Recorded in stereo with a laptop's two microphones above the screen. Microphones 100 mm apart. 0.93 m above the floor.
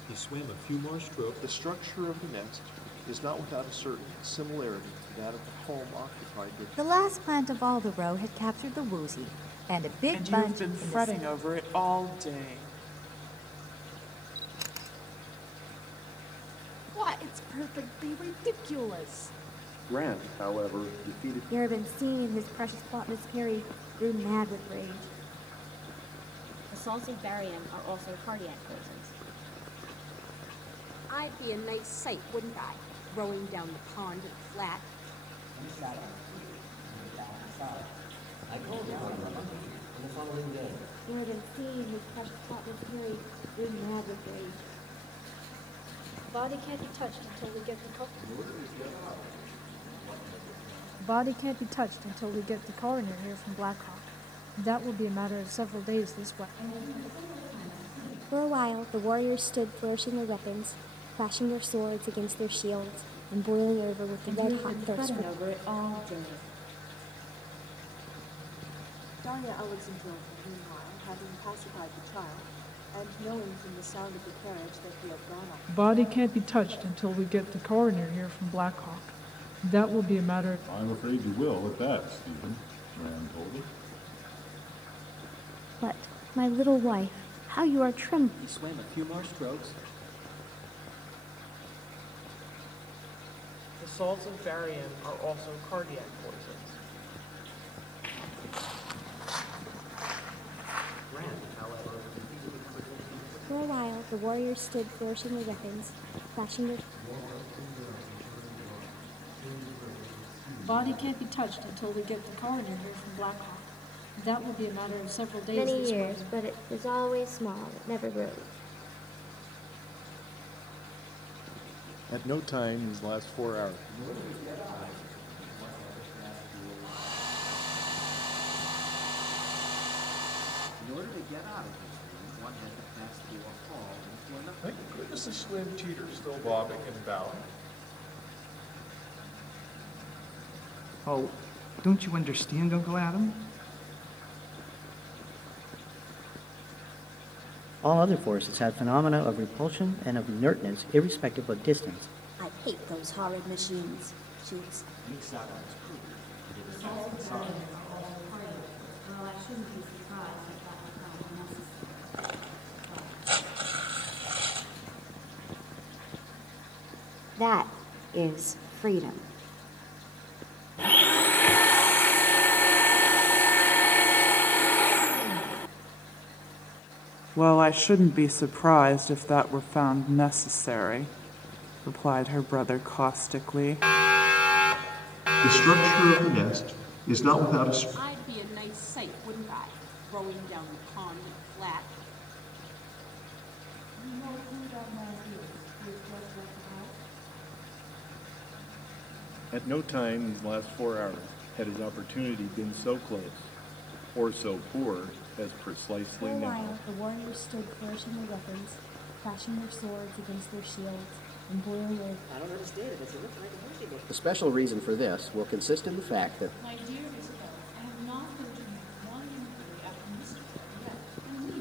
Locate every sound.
0.1 s a man speaking: 65° left (ahead or behind), 2 m
1.4 s a man speaking: 50° right (ahead or behind), 1.1 m
6.8 s a woman speaking: 25° right (ahead or behind), 0.7 m
10.1 s a woman speaking: 5° right (ahead or behind), 2.5 m
14.3 s a camera shutter: 30° right (ahead or behind), 2.5 m
16.9 s a woman speaking: 5° left (ahead or behind), 1.2 m
19.9 s a man speaking: 20° left (ahead or behind), 1.9 m
21.5 s a woman speaking: 25° right (ahead or behind), 1.5 m
26.7 s a woman speaking: 75° right (ahead or behind), 1.3 m
31.1 s a woman speaking: 30° left (ahead or behind), 0.8 m
35.5 s a man speaking: 85° right, 5 m
38.5 s a man speaking: 80° right, 5 m
41.1 s a woman speaking: 55° left (ahead or behind), 1.6 m
46.3 s a woman speaking: 70° right (ahead or behind), 2.5 m
48.2 s a man speaking: 75° right (ahead or behind), 10 m
51.0 s a woman speaking: 30° right (ahead or behind), 0.6 m
56.6 s a woman speaking: 75° right (ahead or behind), 9 m
58.3 s a woman speaking: 50° right (ahead or behind), 0.6 m
64.3 s a woman speaking: 65° right (ahead or behind), 1.8 m
69.2 s a woman speaking: 35° left (ahead or behind), 2 m
75.7 s a woman speaking: 10° right (ahead or behind), 0.9 m
80.7 s a man speaking: 60° left (ahead or behind), 1.6 m
85.8 s a woman speaking: 20° right (ahead or behind), 0.5 m
88.4 s a man speaking: 45° right (ahead or behind), 2.5 m
93.8 s a woman speaking: 10° left (ahead or behind), 3.5 m
98.0 s footsteps: 15° left (ahead or behind), 1.2 m; by 101.0 s 15° right (ahead or behind), 3.5 m
101.1 s a man speaking: 10° left (ahead or behind), 8.5 m
103.5 s a woman speaking: 65° right (ahead or behind), 0.6 m
106.9 s a man speaking: 55° right (ahead or behind), 4.5 m
110.6 s a woman speaking: 70° left (ahead or behind), 1.8 m
115.5 s a woman speaking: 15° left (ahead or behind), 0.7 m
122.1 s a man speaking: 40° left (ahead or behind), 0.5 m
123.9 s a man speaking: 75° right (ahead or behind), 9.5 m
126.8 s a hair dryer: 60° right (ahead or behind), 3.5 m
130.8 s a man speaking: 35° right (ahead or behind), 1.8 m
134.6 s a man speaking: 5° right (ahead or behind), 5.5 m
141.1 s a man speaking: 15° left (ahead or behind), 1.0 m
147.8 s a man speaking: 15° right (ahead or behind), 0.9 m
152.4 s a woman speaking: 40° right (ahead or behind), 2 m
155.0 s a man speaking: 10° right (ahead or behind), 10 m
156.7 s a woman speaking: 65° right (ahead or behind), 9 m
159.1 s a woman speaking: 55° right (ahead or behind), 9.5 m
162.1 s tearing paper: 60° right (ahead or behind), 3 m
167.4 s a woman speaking: 30° right (ahead or behind), 0.8 m
170.8 s a blender: 20° left (ahead or behind), 0.5 m
177.4 s a woman speaking: 20° left (ahead or behind), 0.6 m
183.8 s a siren: 15° right (ahead or behind), 4 m; by 186.4 s 10° right (ahead or behind), 6.5 m
185.4 s a man speaking: 10° left (ahead or behind), 9 m
187.9 s a woman speaking: 45° right (ahead or behind), 2 m
193.9 s a woman speaking: 25° right (ahead or behind), 7 m
199.5 s a man speaking: 15° left (ahead or behind), 1.6 m
206.2 s a woman speaking: 45° left (ahead or behind), 1.1 m
212.3 s a man speaking: 65° right (ahead or behind), 2 m
214.1 s a man speaking: 55° right (ahead or behind), 1.1 m
216.6 s a woman speaking: 85° right, 7.5 m